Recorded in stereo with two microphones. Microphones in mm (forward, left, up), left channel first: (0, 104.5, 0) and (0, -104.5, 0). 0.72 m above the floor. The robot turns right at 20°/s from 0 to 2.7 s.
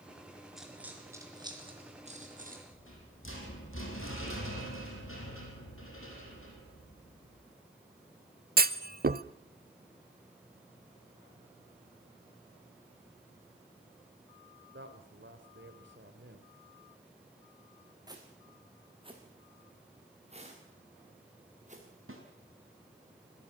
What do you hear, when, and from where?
0.6 s a dropped coin: centre (ahead or behind), 4 m; by 2.6 s 45° right (ahead or behind), 4 m
2.7 s a rattle: 75° left (ahead or behind), 5 m
8.6 s a clunk: 45° right (ahead or behind), 0.7 m
14.7 s a woman speaking: 60° right (ahead or behind), 3 m
18.1 s footsteps: 20° right (ahead or behind), 3.5 m; by 21.8 s 35° right (ahead or behind), 5.5 m
22.1 s a snare drum: 80° right, 4.5 m